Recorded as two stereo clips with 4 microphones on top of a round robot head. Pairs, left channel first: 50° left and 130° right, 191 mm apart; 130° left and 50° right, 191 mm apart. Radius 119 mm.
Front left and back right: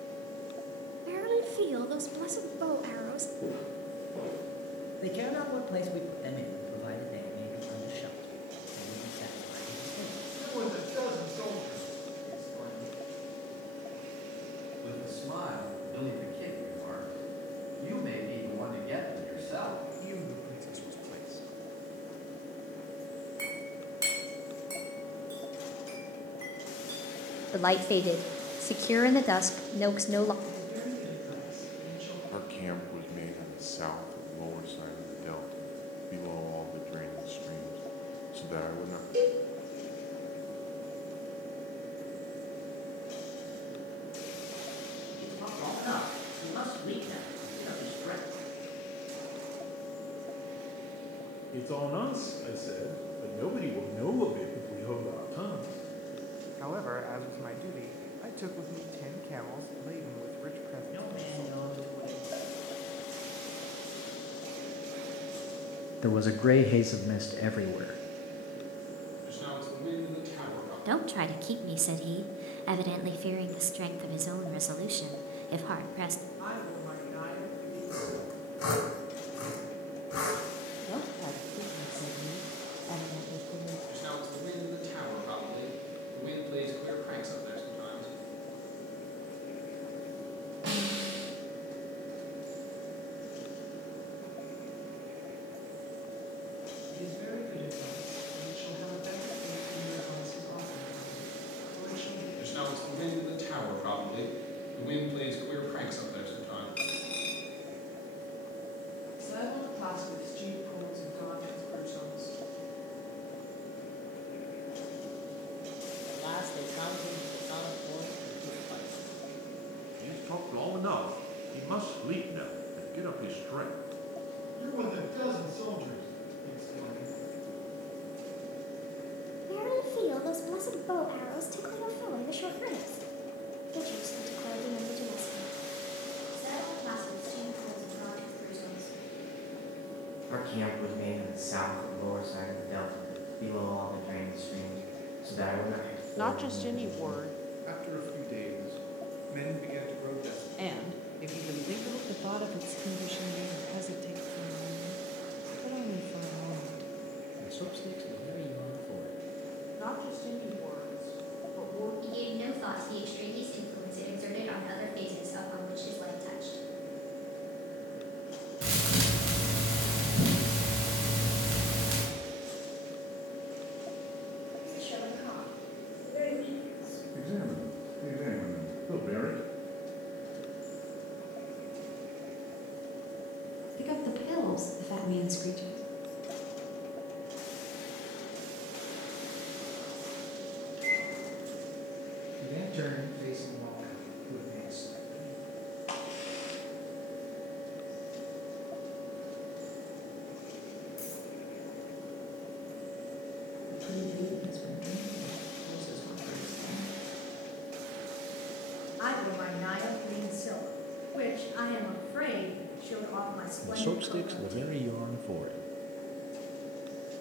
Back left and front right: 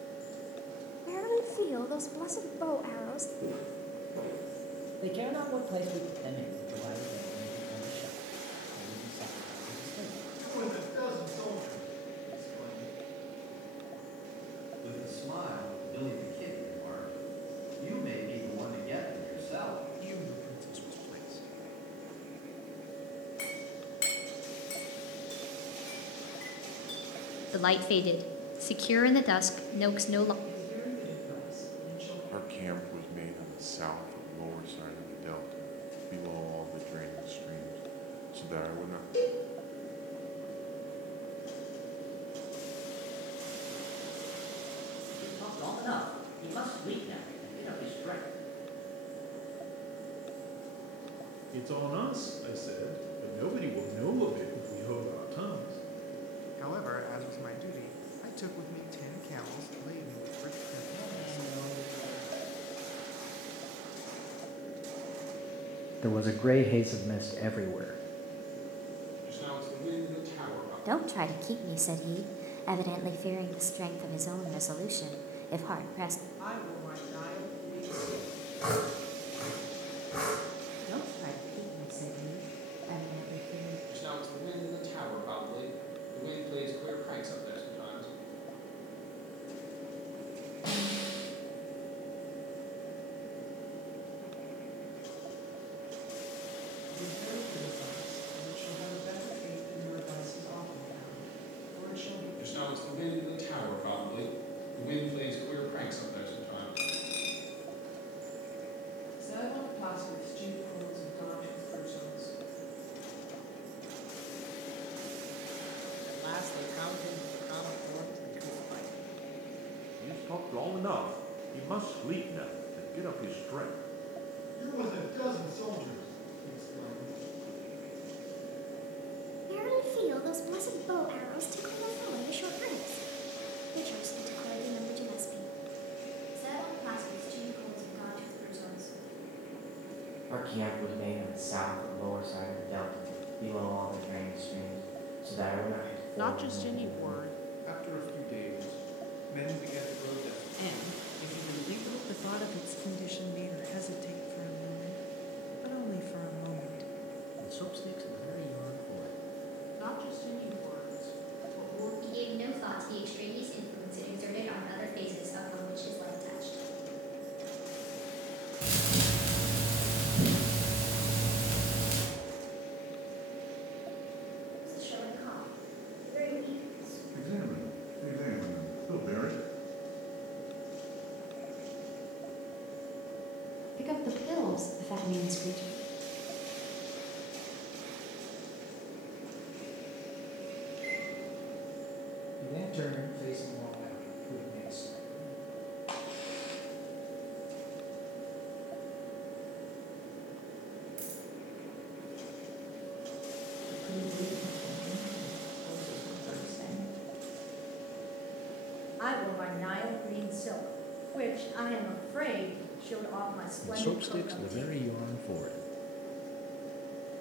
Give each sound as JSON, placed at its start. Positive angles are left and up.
{"t": 1.1, "sound": "a woman speaking", "azimuth_deg": -155, "distance_m": 0.7}
{"t": 3.4, "sound": "footsteps", "azimuth_deg": -20, "distance_m": 2.0}
{"t": 5.0, "sound": "a man speaking", "azimuth_deg": 15, "distance_m": 1.3}
{"t": 10.4, "sound": "a man speaking", "azimuth_deg": 140, "distance_m": 3.0}
{"t": 14.8, "sound": "a man speaking", "azimuth_deg": -105, "distance_m": 5.0}
{"t": 20.0, "sound": "a man speaking", "azimuth_deg": 130, "distance_m": 1.1}
{"t": 23.4, "sound": "a clink", "azimuth_deg": 160, "distance_m": 3.0}
{"t": 27.5, "sound": "a woman speaking", "azimuth_deg": 130, "distance_m": 0.6}
{"t": 30.4, "sound": "a woman speaking", "azimuth_deg": -110, "distance_m": 5.0}
{"t": 32.3, "sound": "a man speaking", "azimuth_deg": 0, "distance_m": 0.6}
{"t": 39.1, "sound": "a cowbell", "azimuth_deg": 180, "distance_m": 4.0}
{"t": 45.1, "sound": "a man speaking", "azimuth_deg": 65, "distance_m": 2.0}
{"t": 51.5, "sound": "a man speaking", "azimuth_deg": -25, "distance_m": 1.0}
{"t": 56.6, "sound": "a man speaking", "azimuth_deg": 150, "distance_m": 0.8}
{"t": 60.9, "sound": "a man speaking", "azimuth_deg": 70, "distance_m": 2.0}
{"t": 62.3, "sound": "a cowbell", "azimuth_deg": -65, "distance_m": 1.1}
{"t": 66.0, "sound": "a man speaking", "azimuth_deg": 50, "distance_m": 0.6}
{"t": 69.2, "sound": "a man speaking", "azimuth_deg": -110, "distance_m": 5.0}
{"t": 70.8, "sound": "a woman speaking", "azimuth_deg": -130, "distance_m": 0.7}
{"t": 76.4, "sound": "a woman speaking", "azimuth_deg": -145, "distance_m": 3.0}
{"t": 77.9, "sound": "sawing", "azimuth_deg": 45, "distance_m": 4.0}
{"t": 80.9, "sound": "a woman speaking", "azimuth_deg": -20, "distance_m": 0.8}
{"t": 83.9, "sound": "a man speaking", "azimuth_deg": -120, "distance_m": 2.5}
{"t": 90.6, "sound": "a snare drum", "azimuth_deg": -160, "distance_m": 4.0}
{"t": 96.9, "sound": "a woman speaking", "azimuth_deg": -110, "distance_m": 5.5}
{"t": 102.4, "sound": "a man speaking", "azimuth_deg": 80, "distance_m": 3.5}
{"t": 106.8, "sound": "a dropped coin", "azimuth_deg": 135, "distance_m": 1.2}
{"t": 109.2, "sound": "a woman speaking", "azimuth_deg": 70, "distance_m": 2.0}
{"t": 116.1, "sound": "a man speaking", "azimuth_deg": -10, "distance_m": 1.1}
{"t": 120.0, "sound": "a man speaking", "azimuth_deg": -130, "distance_m": 1.0}
{"t": 124.6, "sound": "a man speaking", "azimuth_deg": 180, "distance_m": 5.0}
{"t": 129.5, "sound": "a woman speaking", "azimuth_deg": -20, "distance_m": 0.9}
{"t": 136.3, "sound": "a woman speaking", "azimuth_deg": -85, "distance_m": 3.0}
{"t": 140.3, "sound": "a man speaking", "azimuth_deg": 10, "distance_m": 1.7}
{"t": 146.2, "sound": "a woman speaking", "azimuth_deg": 140, "distance_m": 0.8}
{"t": 147.7, "sound": "a man speaking", "azimuth_deg": 180, "distance_m": 1.6}
{"t": 150.6, "sound": "a woman speaking", "azimuth_deg": 145, "distance_m": 1.1}
{"t": 152.1, "sound": "a woman speaking", "azimuth_deg": 170, "distance_m": 0.7}
{"t": 157.4, "sound": "a man speaking", "azimuth_deg": 115, "distance_m": 1.0}
{"t": 159.8, "sound": "a woman speaking", "azimuth_deg": 130, "distance_m": 2.0}
{"t": 162.0, "sound": "a woman speaking", "azimuth_deg": -100, "distance_m": 3.5}
{"t": 168.6, "sound": "a thud", "azimuth_deg": -105, "distance_m": 4.5}
{"t": 174.6, "sound": "a woman speaking", "azimuth_deg": -10, "distance_m": 5.0}
{"t": 177.1, "sound": "a man speaking", "azimuth_deg": -50, "distance_m": 1.5}
{"t": 183.8, "sound": "a woman speaking", "azimuth_deg": 40, "distance_m": 2.0}
{"t": 190.8, "sound": "a microwave", "azimuth_deg": -115, "distance_m": 2.0}
{"t": 192.4, "sound": "a man speaking", "azimuth_deg": -165, "distance_m": 1.3}
{"t": 195.9, "sound": "a crack", "azimuth_deg": 80, "distance_m": 0.9}
{"t": 201.0, "sound": "a dropped coin", "azimuth_deg": -20, "distance_m": 3.0}
{"t": 203.7, "sound": "a woman speaking", "azimuth_deg": 30, "distance_m": 2.0}
{"t": 209.0, "sound": "a woman speaking", "azimuth_deg": 40, "distance_m": 2.5}
{"t": 213.6, "sound": "a man speaking", "azimuth_deg": 175, "distance_m": 0.7}